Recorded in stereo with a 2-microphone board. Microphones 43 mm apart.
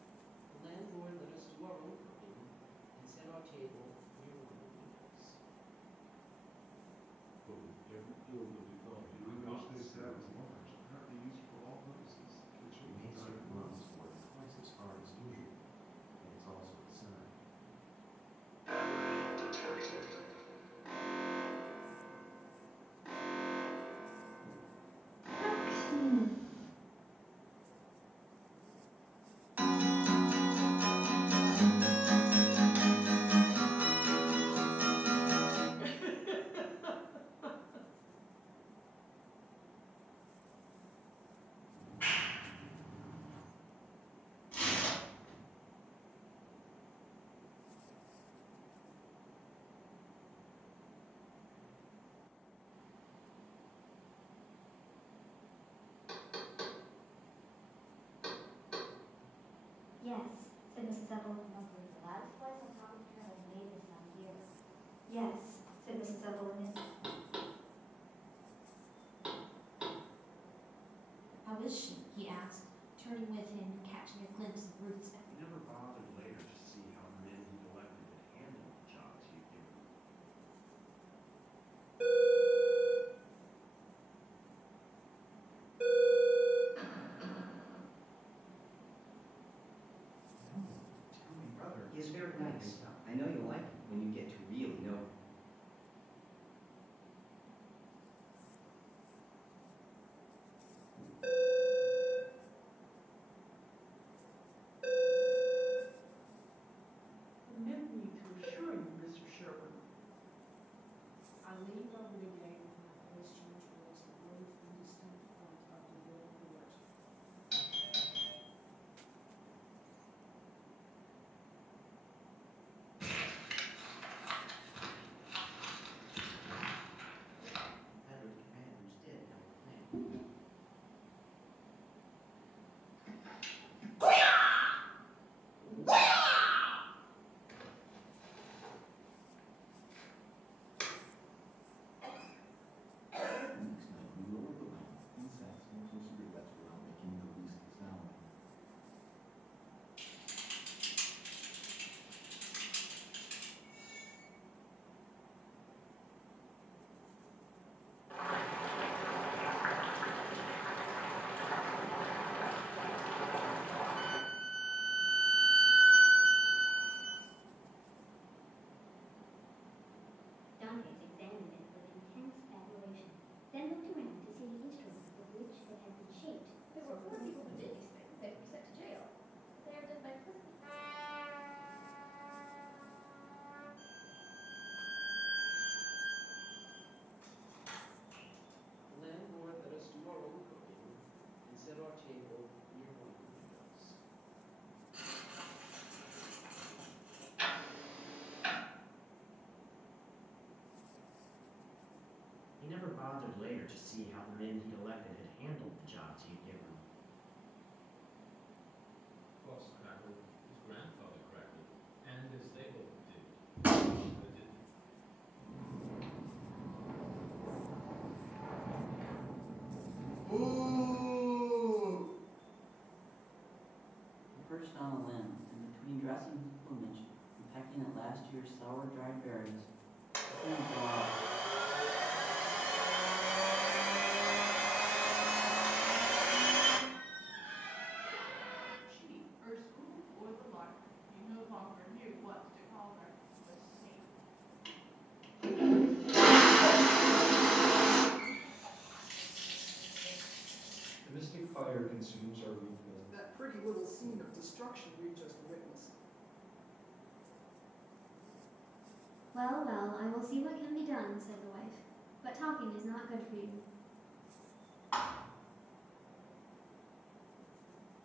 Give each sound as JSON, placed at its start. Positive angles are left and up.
{"t": 0.5, "sound": "a woman speaking", "side_deg": -30, "distance_m": 1.3}
{"t": 7.5, "sound": "a man speaking", "side_deg": 15, "distance_m": 1.7}
{"t": 9.1, "sound": "a man speaking", "side_deg": 20, "distance_m": 1.7}
{"t": 12.8, "sound": "a man speaking", "side_deg": -30, "distance_m": 1.1}
{"t": 18.7, "sound": "an alarm", "side_deg": 15, "distance_m": 0.8}
{"t": 25.2, "sound": "a child speaking", "side_deg": 20, "distance_m": 0.8}
{"t": 29.6, "sound": "a guitar", "side_deg": -45, "distance_m": 0.7}
{"t": 35.8, "sound": "a giggle", "side_deg": 65, "distance_m": 0.5}
{"t": 41.8, "sound": "a clap", "side_deg": 50, "distance_m": 1.2}
{"t": 44.5, "sound": "tearing paper", "side_deg": 35, "distance_m": 0.8}
{"t": 56.1, "sound": "knocking", "side_deg": 20, "distance_m": 1.0}
{"t": 60.0, "sound": "a woman speaking", "side_deg": 35, "distance_m": 1.7}
{"t": 61.5, "sound": "a woman speaking", "side_deg": -30, "distance_m": 1.2}
{"t": 65.1, "sound": "a woman speaking", "side_deg": 35, "distance_m": 1.5}
{"t": 66.8, "sound": "knocking", "side_deg": -15, "distance_m": 1.0}
{"t": 71.5, "sound": "a woman speaking", "side_deg": -30, "distance_m": 1.2}
{"t": 75.3, "sound": "a man speaking", "side_deg": 30, "distance_m": 1.6}
{"t": 82.0, "sound": "a phone ringing", "side_deg": -25, "distance_m": 0.8}
{"t": 86.8, "sound": "a cough", "side_deg": 5, "distance_m": 1.9}
{"t": 90.4, "sound": "a man speaking", "side_deg": 35, "distance_m": 1.8}
{"t": 91.9, "sound": "a man speaking", "side_deg": 20, "distance_m": 1.2}
{"t": 101.2, "sound": "a phone ringing", "side_deg": -25, "distance_m": 0.6}
{"t": 107.5, "sound": "a woman speaking", "side_deg": -20, "distance_m": 1.6}
{"t": 111.4, "sound": "a woman speaking", "side_deg": 35, "distance_m": 1.8}
{"t": 117.5, "sound": "a doorbell", "side_deg": 10, "distance_m": 1.8}
{"t": 123.0, "sound": "crumpling", "side_deg": 5, "distance_m": 0.8}
{"t": 127.8, "sound": "a man speaking", "side_deg": 15, "distance_m": 1.6}
{"t": 129.9, "sound": "chewing", "side_deg": 35, "distance_m": 1.8}
{"t": 134.0, "sound": "a shout", "side_deg": 30, "distance_m": 1.6}
{"t": 137.5, "sound": "crumpling", "side_deg": 30, "distance_m": 1.1}
{"t": 142.0, "sound": "a cough", "side_deg": 50, "distance_m": 1.6}
{"t": 143.6, "sound": "a man speaking", "side_deg": 15, "distance_m": 1.7}
{"t": 150.0, "sound": "typing on a keyboard", "side_deg": 25, "distance_m": 1.6}
{"t": 153.6, "sound": "a squeak", "side_deg": 55, "distance_m": 1.3}
{"t": 158.1, "sound": "boiling", "side_deg": 45, "distance_m": 0.8}
{"t": 164.0, "sound": "a violin", "side_deg": 30, "distance_m": 0.7}
{"t": 170.6, "sound": "a woman speaking", "side_deg": 15, "distance_m": 1.5}
{"t": 176.7, "sound": "a woman speaking", "side_deg": 30, "distance_m": 1.4}
{"t": 180.6, "sound": "a trumpet", "side_deg": 10, "distance_m": 1.1}
{"t": 183.8, "sound": "a violin", "side_deg": 60, "distance_m": 1.4}
{"t": 187.2, "sound": "a dropped coin", "side_deg": 55, "distance_m": 1.5}
{"t": 188.9, "sound": "a woman speaking", "side_deg": 30, "distance_m": 1.2}
{"t": 194.9, "sound": "writing", "side_deg": -30, "distance_m": 0.7}
{"t": 197.4, "sound": "ticking", "side_deg": -30, "distance_m": 1.0}
{"t": 202.6, "sound": "a man speaking", "side_deg": 15, "distance_m": 1.4}
{"t": 209.4, "sound": "a man speaking", "side_deg": 45, "distance_m": 1.7}
{"t": 213.6, "sound": "a gunshot", "side_deg": -45, "distance_m": 0.7}
{"t": 215.4, "sound": "snoring", "side_deg": 15, "distance_m": 1.8}
{"t": 220.2, "sound": "a shout", "side_deg": 10, "distance_m": 1.9}
{"t": 224.3, "sound": "a man speaking", "side_deg": 45, "distance_m": 1.5}
{"t": 230.1, "sound": "a blender", "side_deg": 65, "distance_m": 1.5}
{"t": 236.9, "sound": "a squeak", "side_deg": 55, "distance_m": 1.2}
{"t": 238.9, "sound": "a woman speaking", "side_deg": -5, "distance_m": 1.2}
{"t": 244.7, "sound": "a toilet flushing", "side_deg": 15, "distance_m": 0.8}
{"t": 248.2, "sound": "a running tap", "side_deg": 10, "distance_m": 1.6}
{"t": 251.1, "sound": "a man speaking", "side_deg": 0, "distance_m": 1.2}
{"t": 253.1, "sound": "a woman speaking", "side_deg": 30, "distance_m": 1.0}
{"t": 259.3, "sound": "a woman speaking", "side_deg": 0, "distance_m": 1.7}
{"t": 264.9, "sound": "a thud", "side_deg": 40, "distance_m": 0.7}